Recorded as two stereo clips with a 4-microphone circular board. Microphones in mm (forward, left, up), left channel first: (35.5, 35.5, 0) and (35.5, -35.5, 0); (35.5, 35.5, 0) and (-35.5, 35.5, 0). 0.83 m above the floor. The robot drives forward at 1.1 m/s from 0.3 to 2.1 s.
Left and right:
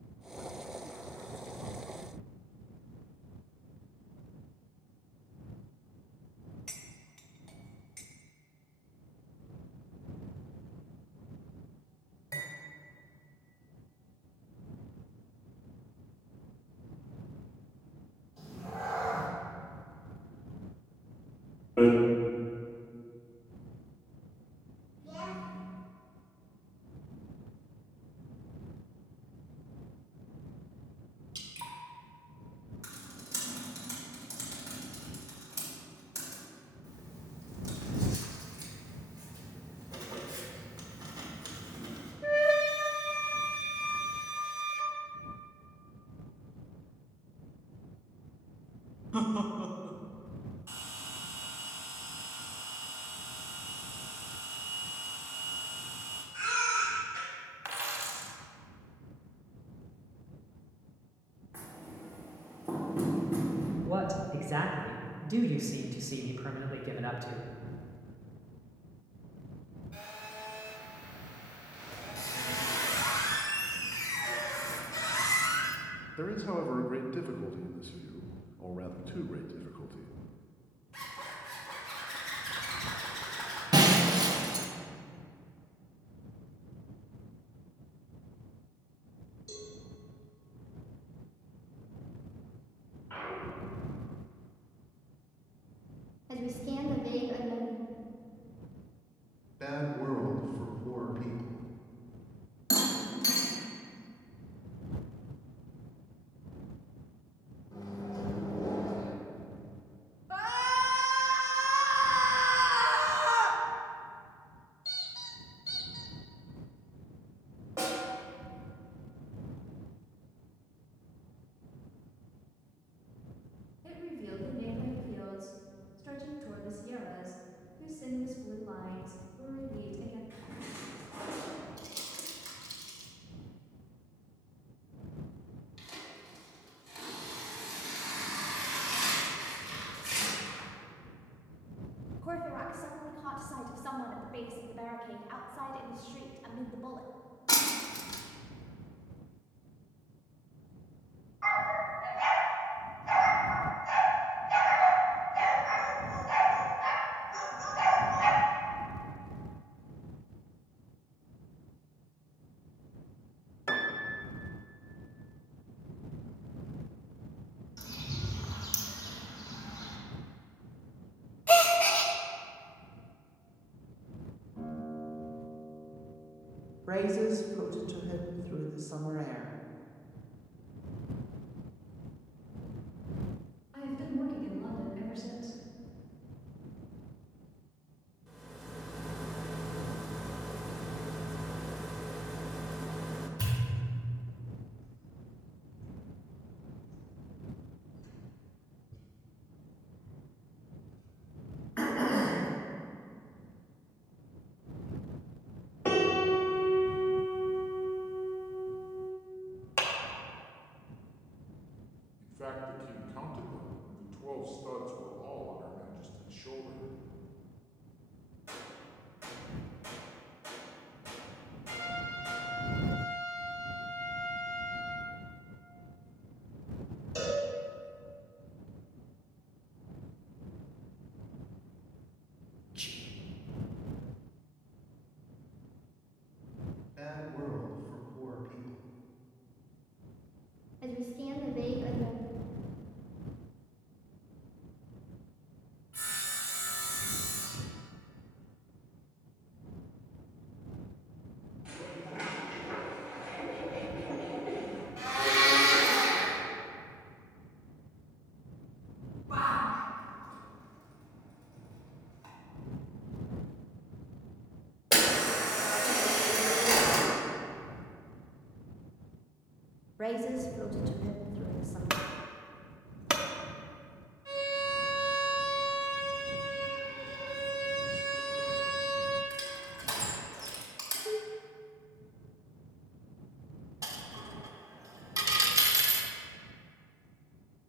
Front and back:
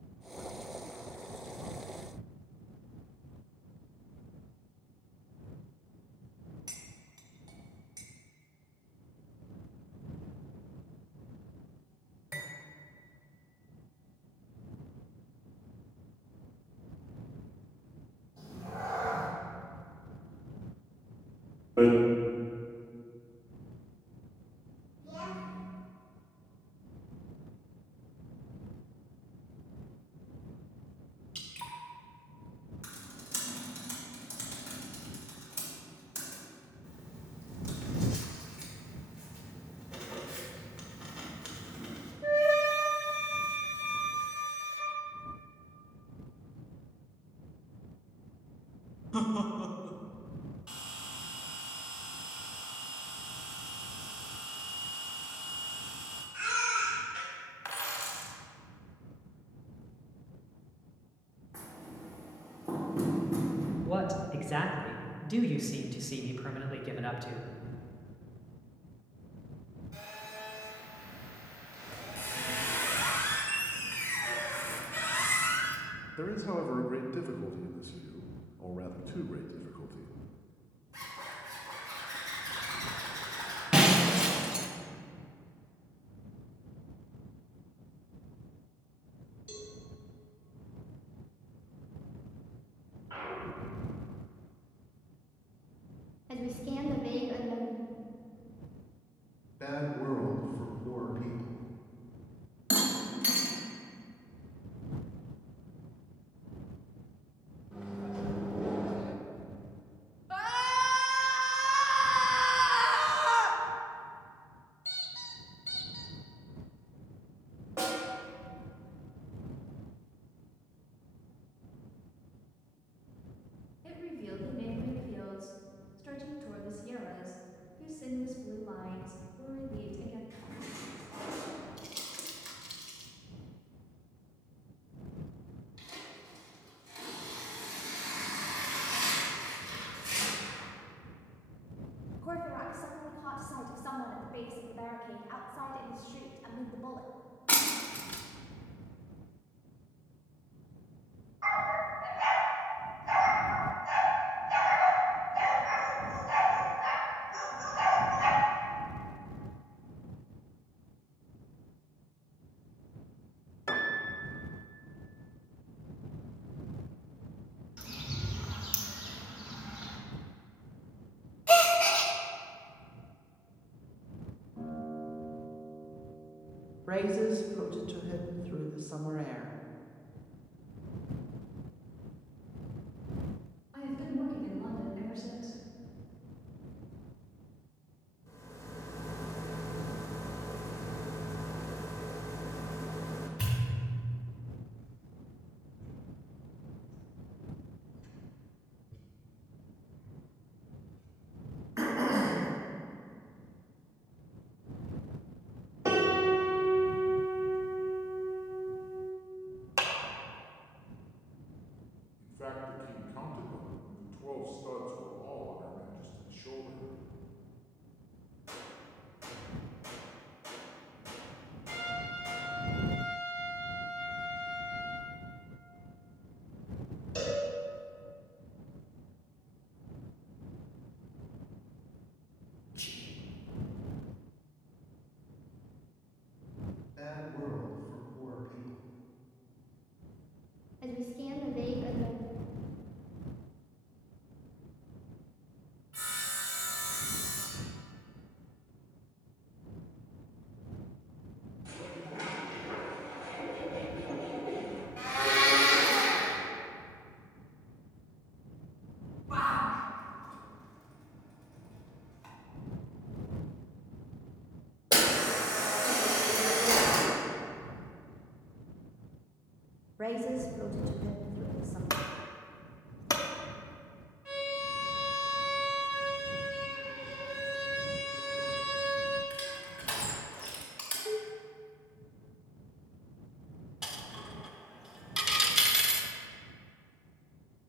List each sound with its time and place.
6.7 s cutlery clinking: 170° left, 0.5 m
12.3 s cutlery clinking: 130° left, 1.8 m
18.4 s a cat meowing: 175° right, 2 m
21.8 s hammering: 150° left, 1.5 m
25.0 s a child speaking: straight behind, 2 m
31.4 s dripping: 75° right, 0.9 m
32.8 s typing on a keyboard: 130° right, 1.5 m
36.8 s writing: 105° right, 1.3 m
42.2 s a flute: 165° right, 0.7 m
49.1 s laughter: 65° right, 0.6 m
50.7 s a bell: 110° right, 0.8 m
56.3 s a baby crying: 115° right, 2.5 m
57.6 s a dropped coin: 45° right, 1.1 m
61.5 s knocking: 145° right, 1.4 m
63.9 s a man speaking: 80° right, 0.7 m
69.9 s a phone buzzing: 160° right, 2.5 m
71.9 s a squeak: 60° left, 0.6 m
76.2 s a man speaking: 35° left, 0.5 m
80.9 s a zipper: 170° left, 1.6 m
83.7 s breaking glass: 100° right, 0.5 m
89.5 s a cowbell: 115° left, 1.7 m
93.1 s a clunk: 155° left, 1.5 m
96.3 s a woman speaking: 110° right, 1.1 m
99.6 s a man speaking: 15° right, 1.1 m
102.7 s a rattle: 120° left, 1.3 m
107.7 s a microwave: 100° left, 0.7 m
110.3 s a shout: 100° right, 0.7 m
114.8 s a squeak: 55° left, 0.6 m
117.8 s a snare drum: 135° right, 2 m
123.8 s a woman speaking: 75° right, 1.5 m
130.3 s a splash: 145° right, 1.4 m
131.8 s crumpling: 100° right, 1.0 m
135.8 s tearing paper: 175° right, 2 m
142.2 s a woman speaking: 5° left, 0.6 m
147.5 s breaking glass: 65° left, 0.6 m
151.4 s a dog barking: straight behind, 1.8 m
163.7 s a piano: 45° left, 0.7 m
167.8 s a bird: 105° left, 0.9 m
171.5 s a gasp: 45° left, 0.5 m
174.6 s a guitar: 160° right, 1.7 m
176.9 s a woman speaking: 115° right, 0.7 m
183.7 s a woman speaking: 175° left, 2.5 m
188.3 s a rattle: straight ahead, 0.6 m
193.4 s a pop: 105° right, 2 m
194.8 s a whoosh: 110° left, 1.7 m
201.8 s throat clearing: 155° left, 1.4 m
205.8 s a piano: 140° left, 0.9 m
209.8 s a clap: 140° left, 0.7 m
212.2 s a man speaking: 15° right, 1.0 m
218.5 s a gunshot: 140° right, 1.7 m
221.7 s a trumpet: 130° left, 1.8 m
227.2 s a cowbell: 70° right, 1.6 m
232.8 s whispering: 15° right, 0.8 m
237.0 s a man speaking: 25° right, 1.3 m
240.8 s a woman speaking: 130° right, 0.7 m
245.9 s sawing: 145° left, 1.6 m
251.7 s dishes clattering: 165° right, 1.4 m
255.0 s a blender: 55° right, 1.5 m
259.3 s a shout: 95° right, 1.9 m
264.9 s a camera shutter: straight behind, 2.5 m
270.0 s a woman speaking: 175° left, 0.8 m
271.9 s a clunk: 15° right, 0.5 m
274.2 s a violin: 110° right, 2 m
279.3 s crushing: 65° right, 1.3 m
281.1 s dishes clattering: 165° right, 1.1 m
283.8 s a dropped coin: 100° right, 0.6 m